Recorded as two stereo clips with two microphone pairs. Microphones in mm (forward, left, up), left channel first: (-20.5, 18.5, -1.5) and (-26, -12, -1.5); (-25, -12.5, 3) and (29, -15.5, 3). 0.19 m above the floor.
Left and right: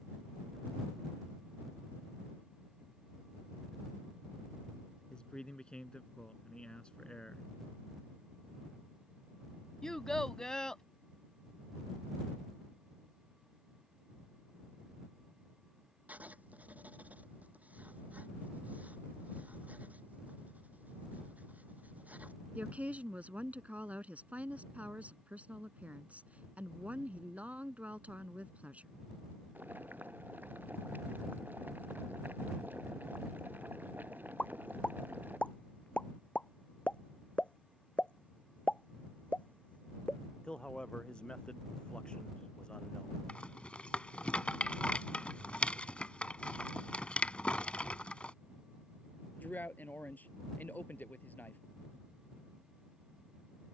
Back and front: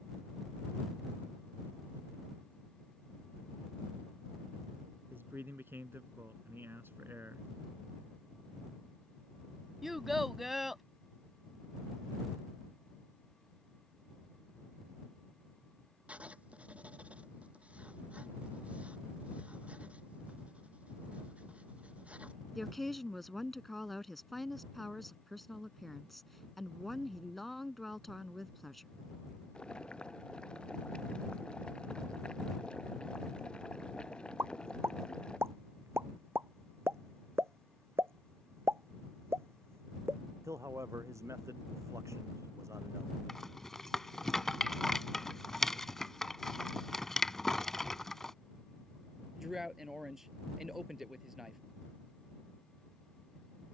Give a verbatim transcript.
His breathing became difficult, and he asked for air. You go, girl! The occasion was one to call out his finest powers of personal appearance, and one he long dwelt on with pleasure. Till, however, his method of fluxion was unknown. Drew out an orange and opened it with his knife.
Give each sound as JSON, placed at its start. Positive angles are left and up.
{"t": 5.1, "sound": "a man speaking", "azimuth_deg": 30}
{"t": 9.8, "sound": "a child speaking", "azimuth_deg": 70}
{"t": 16.1, "sound": "writing", "azimuth_deg": -65}
{"t": 22.6, "sound": "a woman speaking", "azimuth_deg": -95}
{"t": 29.6, "sound": "boiling", "azimuth_deg": -110}
{"t": 34.4, "sound": "a pop", "azimuth_deg": 35}
{"t": 40.4, "sound": "a man speaking", "azimuth_deg": 20}
{"t": 43.3, "sound": "a rattle", "azimuth_deg": 100}
{"t": 49.4, "sound": "a man speaking", "azimuth_deg": 80}